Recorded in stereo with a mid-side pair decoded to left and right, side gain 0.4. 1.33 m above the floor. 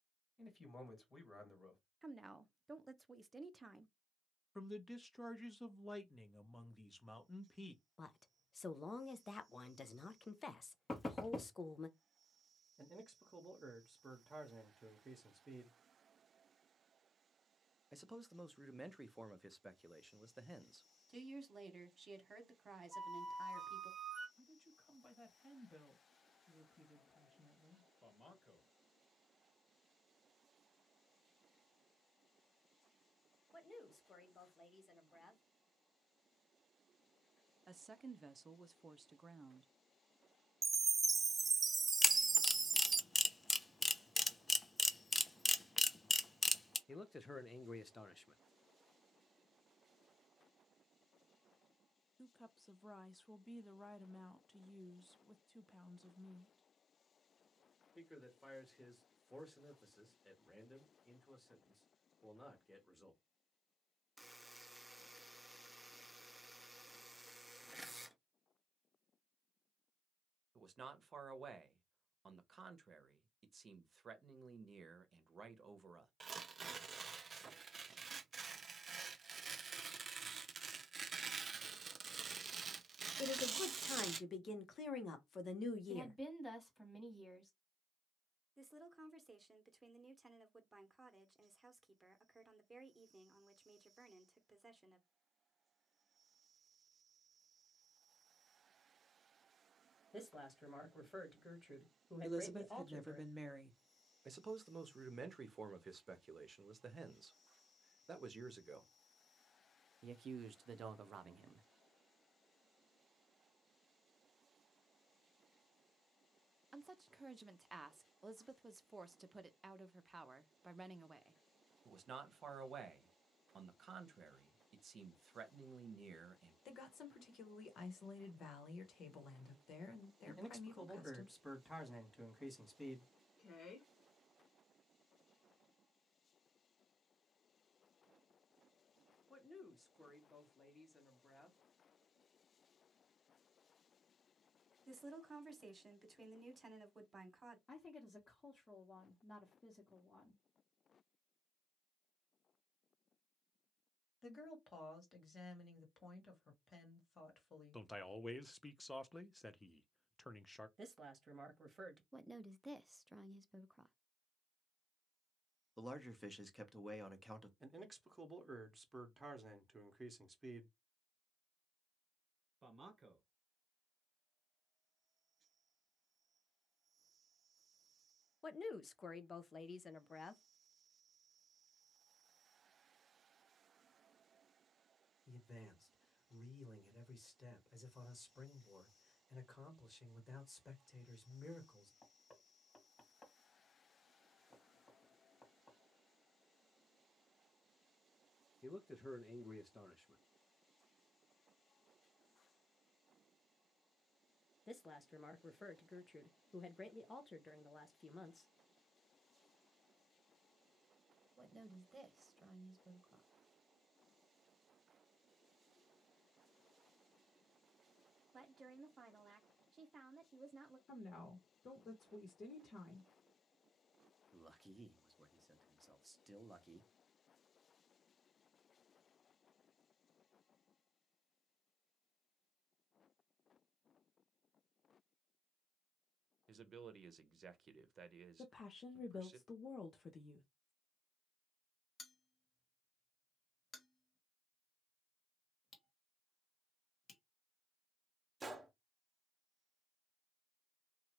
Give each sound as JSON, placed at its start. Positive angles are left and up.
{"t": 0.4, "sound": "a man speaking", "azimuth_deg": 30, "distance_m": 1.7}
{"t": 2.0, "sound": "a woman speaking", "azimuth_deg": -20, "distance_m": 0.6}
{"t": 4.5, "sound": "a man speaking", "azimuth_deg": 15, "distance_m": 0.9}
{"t": 8.0, "sound": "a woman speaking", "azimuth_deg": 35, "distance_m": 0.6}
{"t": 10.9, "sound": "knocking", "azimuth_deg": 25, "distance_m": 1.0}
{"t": 12.8, "sound": "a man speaking", "azimuth_deg": -30, "distance_m": 1.0}
{"t": 17.9, "sound": "a man speaking", "azimuth_deg": -5, "distance_m": 0.6}
{"t": 21.1, "sound": "a woman speaking", "azimuth_deg": -40, "distance_m": 1.2}
{"t": 22.9, "sound": "a flute", "azimuth_deg": -30, "distance_m": 0.9}
{"t": 24.4, "sound": "a woman speaking", "azimuth_deg": 35, "distance_m": 1.7}
{"t": 28.0, "sound": "a man speaking", "azimuth_deg": 30, "distance_m": 1.6}
{"t": 33.5, "sound": "a woman speaking", "azimuth_deg": 40, "distance_m": 1.5}
{"t": 37.7, "sound": "a woman speaking", "azimuth_deg": -35, "distance_m": 0.5}
{"t": 40.6, "sound": "a chime", "azimuth_deg": -35, "distance_m": 0.5}
{"t": 42.0, "sound": "a camera shutter", "azimuth_deg": 25, "distance_m": 0.6}
{"t": 46.9, "sound": "a man speaking", "azimuth_deg": 25, "distance_m": 0.6}
{"t": 52.2, "sound": "a woman speaking", "azimuth_deg": 15, "distance_m": 0.6}
{"t": 58.0, "sound": "a man speaking", "azimuth_deg": 15, "distance_m": 1.2}
{"t": 64.2, "sound": "a buzzer", "azimuth_deg": 0, "distance_m": 0.6}
{"t": 70.5, "sound": "a man speaking", "azimuth_deg": -45, "distance_m": 0.8}
{"t": 76.2, "sound": "tearing paper", "azimuth_deg": -45, "distance_m": 0.5}
{"t": 83.2, "sound": "a woman speaking", "azimuth_deg": 55, "distance_m": 0.9}
{"t": 85.9, "sound": "a woman speaking", "azimuth_deg": 15, "distance_m": 1.5}
{"t": 88.6, "sound": "a woman speaking", "azimuth_deg": -20, "distance_m": 1.1}
{"t": 100.1, "sound": "a woman speaking", "azimuth_deg": 30, "distance_m": 1.6}
{"t": 102.2, "sound": "a woman speaking", "azimuth_deg": -10, "distance_m": 0.9}
{"t": 104.2, "sound": "a man speaking", "azimuth_deg": -35, "distance_m": 0.8}
{"t": 110.0, "sound": "a man speaking", "azimuth_deg": -60, "distance_m": 0.5}
{"t": 116.7, "sound": "a woman speaking", "azimuth_deg": -25, "distance_m": 0.6}
{"t": 121.8, "sound": "a man speaking", "azimuth_deg": -55, "distance_m": 0.8}
{"t": 126.7, "sound": "a woman speaking", "azimuth_deg": 70, "distance_m": 1.1}
{"t": 130.2, "sound": "a man speaking", "azimuth_deg": 10, "distance_m": 1.4}
{"t": 133.4, "sound": "a woman speaking", "azimuth_deg": 60, "distance_m": 1.2}
{"t": 139.3, "sound": "a woman speaking", "azimuth_deg": 25, "distance_m": 1.2}
{"t": 144.9, "sound": "a woman speaking", "azimuth_deg": -35, "distance_m": 1.2}
{"t": 147.7, "sound": "a woman speaking", "azimuth_deg": 35, "distance_m": 1.2}
{"t": 154.2, "sound": "a woman speaking", "azimuth_deg": 50, "distance_m": 1.4}
{"t": 157.7, "sound": "a man speaking", "azimuth_deg": 15, "distance_m": 0.6}
{"t": 160.8, "sound": "a woman speaking", "azimuth_deg": -45, "distance_m": 1.0}
{"t": 162.1, "sound": "a woman speaking", "azimuth_deg": -5, "distance_m": 0.5}
{"t": 165.8, "sound": "a man speaking", "azimuth_deg": 10, "distance_m": 0.9}
{"t": 167.6, "sound": "a man speaking", "azimuth_deg": -20, "distance_m": 1.0}
{"t": 172.6, "sound": "a man speaking", "azimuth_deg": -40, "distance_m": 1.4}
{"t": 178.4, "sound": "a woman speaking", "azimuth_deg": 45, "distance_m": 0.6}
{"t": 185.3, "sound": "a man speaking", "azimuth_deg": 30, "distance_m": 1.5}
{"t": 192.0, "sound": "knocking", "azimuth_deg": 35, "distance_m": 1.7}
{"t": 198.6, "sound": "a man speaking", "azimuth_deg": 25, "distance_m": 0.7}
{"t": 204.7, "sound": "a woman speaking", "azimuth_deg": 30, "distance_m": 0.6}
{"t": 211.4, "sound": "a woman speaking", "azimuth_deg": -25, "distance_m": 1.3}
{"t": 218.3, "sound": "a woman speaking", "azimuth_deg": -40, "distance_m": 0.6}
{"t": 220.9, "sound": "a woman speaking", "azimuth_deg": 55, "distance_m": 1.1}
{"t": 224.3, "sound": "a man speaking", "azimuth_deg": -10, "distance_m": 0.9}
{"t": 236.5, "sound": "a man speaking", "azimuth_deg": -50, "distance_m": 0.7}
{"t": 238.4, "sound": "a woman speaking", "azimuth_deg": 50, "distance_m": 0.6}
{"t": 242.0, "sound": "a bell", "azimuth_deg": 50, "distance_m": 1.4}
{"t": 248.4, "sound": "a gunshot", "azimuth_deg": -25, "distance_m": 1.0}